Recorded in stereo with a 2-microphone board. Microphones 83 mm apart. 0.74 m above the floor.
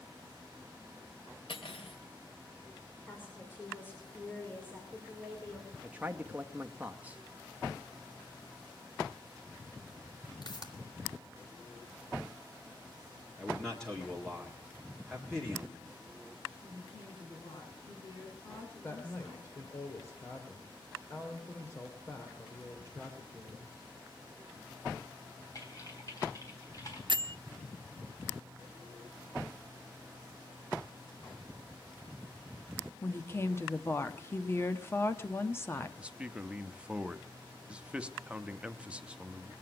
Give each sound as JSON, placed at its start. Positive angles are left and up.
{"t": 1.5, "sound": "cutlery clinking", "side_deg": 85, "distance_m": 1.8}
{"t": 3.1, "sound": "a woman speaking", "side_deg": 25, "distance_m": 3.0}
{"t": 5.8, "sound": "a man speaking", "side_deg": -15, "distance_m": 0.7}
{"t": 10.4, "sound": "a pop", "side_deg": 55, "distance_m": 1.8}
{"t": 13.4, "sound": "a man speaking", "side_deg": 10, "distance_m": 1.9}
{"t": 16.6, "sound": "a woman speaking", "side_deg": 70, "distance_m": 6.5}
{"t": 18.8, "sound": "a woman speaking", "side_deg": 35, "distance_m": 2.0}
{"t": 25.6, "sound": "typing on a keyboard", "side_deg": 45, "distance_m": 3.5}
{"t": 27.1, "sound": "a bell", "side_deg": -65, "distance_m": 0.5}
{"t": 33.0, "sound": "a woman speaking", "side_deg": 30, "distance_m": 0.8}
{"t": 36.0, "sound": "a man speaking", "side_deg": -15, "distance_m": 0.7}